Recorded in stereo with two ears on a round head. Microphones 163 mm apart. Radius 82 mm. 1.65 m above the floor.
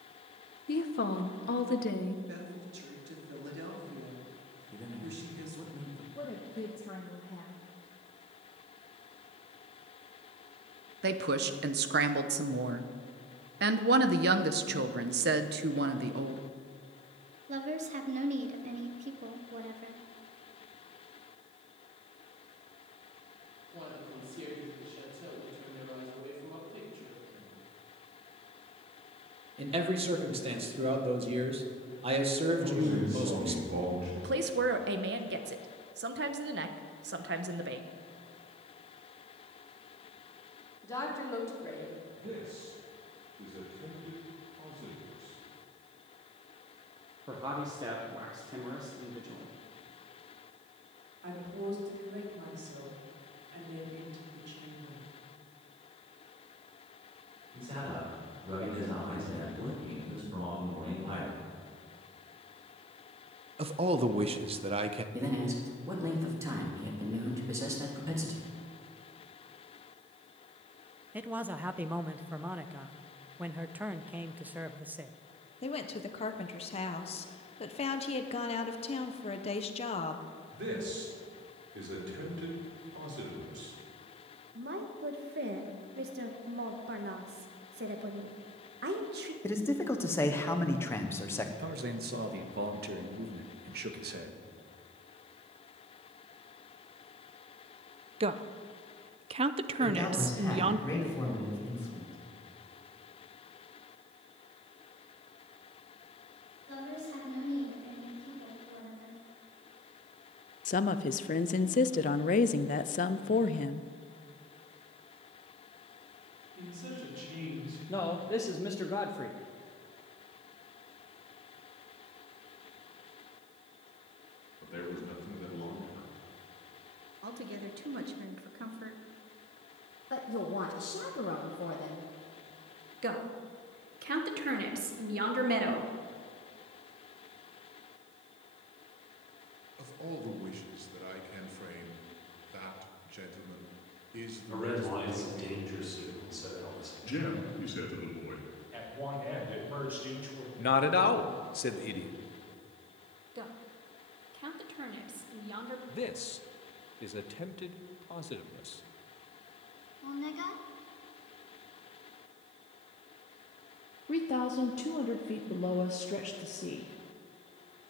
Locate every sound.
0.7 s a woman speaking: 60° left (ahead or behind), 1.3 m
2.3 s a woman speaking: 65° right (ahead or behind), 3 m
4.7 s a man speaking: 15° right (ahead or behind), 1.6 m
6.2 s a woman speaking: 25° left (ahead or behind), 1.5 m
11.0 s a woman speaking: 65° right (ahead or behind), 1.0 m
17.5 s a woman speaking: 45° right (ahead or behind), 1.3 m
23.7 s a woman speaking: 35° right (ahead or behind), 3.5 m
29.6 s a man speaking: 35° right (ahead or behind), 1.6 m
32.6 s a man speaking: 60° right (ahead or behind), 3 m
34.1 s a woman speaking: 70° right (ahead or behind), 1.1 m
40.8 s a woman speaking: 20° left (ahead or behind), 3 m
42.2 s a man speaking: 40° right (ahead or behind), 2.5 m
47.3 s a man speaking: 20° right (ahead or behind), 1.4 m
51.2 s a woman speaking: 75° right (ahead or behind), 4.5 m
57.5 s a man speaking: 35° right (ahead or behind), 5 m
63.6 s a man speaking: 35° right (ahead or behind), 0.7 m
65.1 s a man speaking: 20° right (ahead or behind), 3 m
71.1 s a man speaking: 10° right (ahead or behind), 0.6 m
75.6 s a woman speaking: 35° left (ahead or behind), 1.0 m
80.5 s a man speaking: 70° right (ahead or behind), 4.5 m
84.5 s a woman speaking: 60° right (ahead or behind), 1.6 m
89.4 s a man speaking: 15° left (ahead or behind), 1.2 m
91.6 s a man speaking: 60° right (ahead or behind), 1.4 m
98.2 s a woman speaking: 35° right (ahead or behind), 0.6 m
99.8 s a man speaking: 15° left (ahead or behind), 5 m
106.7 s a woman speaking: 80° right, 6.5 m
110.7 s a woman speaking: 45° left (ahead or behind), 0.6 m
116.5 s a man speaking: 55° right (ahead or behind), 4.5 m
117.9 s a man speaking: 20° left (ahead or behind), 0.9 m
124.6 s a man speaking: 50° left (ahead or behind), 2 m
127.2 s a woman speaking: 65° right (ahead or behind), 1.4 m
130.1 s a woman speaking: 65° left (ahead or behind), 1.4 m
133.0 s a woman speaking: 55° right (ahead or behind), 1.6 m
139.8 s a man speaking: 60° right (ahead or behind), 1.5 m
144.5 s a man speaking: centre (ahead or behind), 6.5 m
147.0 s a man speaking: 70° left (ahead or behind), 2.5 m
148.7 s a man speaking: 10° right (ahead or behind), 3.5 m
150.6 s a man speaking: 55° left (ahead or behind), 1.0 m
153.3 s a woman speaking: 30° right (ahead or behind), 1.5 m
155.9 s a man speaking: 40° left (ahead or behind), 0.8 m
160.0 s a woman speaking: 75° left (ahead or behind), 1.1 m
164.1 s a woman speaking: 45° left (ahead or behind), 0.9 m